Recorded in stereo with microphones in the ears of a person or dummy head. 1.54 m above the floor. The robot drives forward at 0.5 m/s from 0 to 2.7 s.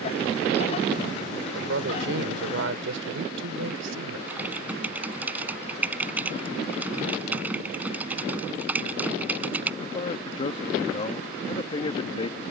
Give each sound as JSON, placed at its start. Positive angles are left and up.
{"t": 1.5, "sound": "a man speaking", "side_deg": -80}
{"t": 4.3, "sound": "typing on a keyboard", "side_deg": -15}
{"t": 9.8, "sound": "a man speaking", "side_deg": 40}